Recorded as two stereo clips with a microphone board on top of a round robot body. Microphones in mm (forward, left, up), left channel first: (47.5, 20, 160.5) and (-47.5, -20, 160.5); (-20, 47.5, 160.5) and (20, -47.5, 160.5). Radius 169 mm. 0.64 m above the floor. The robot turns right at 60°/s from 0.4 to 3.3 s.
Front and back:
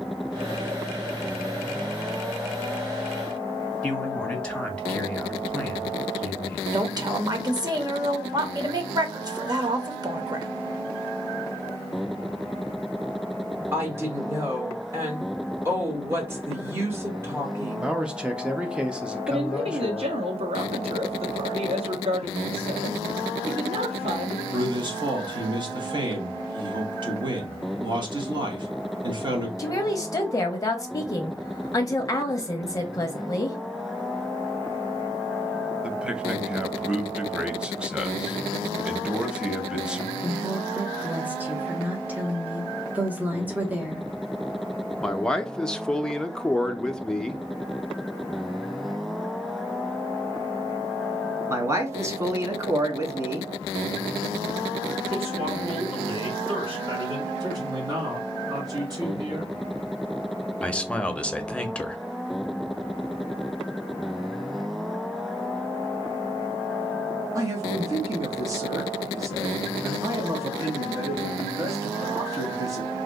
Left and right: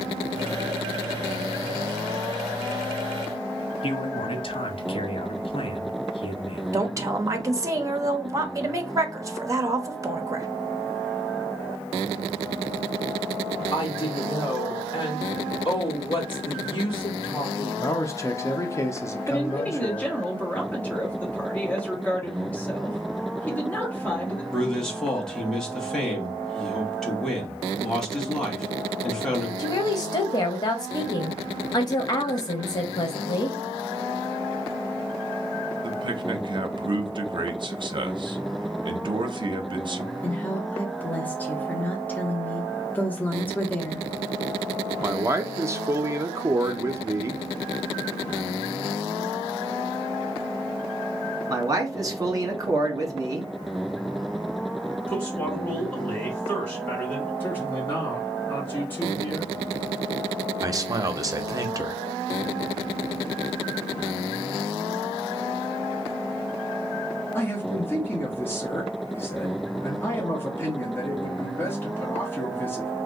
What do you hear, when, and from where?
3.8 s a man speaking: 100° left, 1.1 m
6.7 s a woman speaking: 120° right, 0.9 m
13.7 s a woman speaking: 150° left, 1.3 m
17.8 s a man speaking: 130° left, 0.7 m
19.3 s a woman speaking: 170° right, 1.3 m
24.5 s a man speaking: 165° right, 1.4 m
29.6 s a woman speaking: 75° left, 0.7 m
35.8 s a man speaking: 80° right, 0.8 m
40.2 s a woman speaking: 160° left, 1.1 m
45.0 s a man speaking: 50° right, 0.6 m
51.5 s a man speaking: 110° right, 1.3 m
55.1 s a man speaking: 170° right, 2 m
57.4 s a man speaking: straight behind, 1.4 m
60.6 s a man speaking: 50° right, 0.8 m
67.3 s a man speaking: 170° left, 1.1 m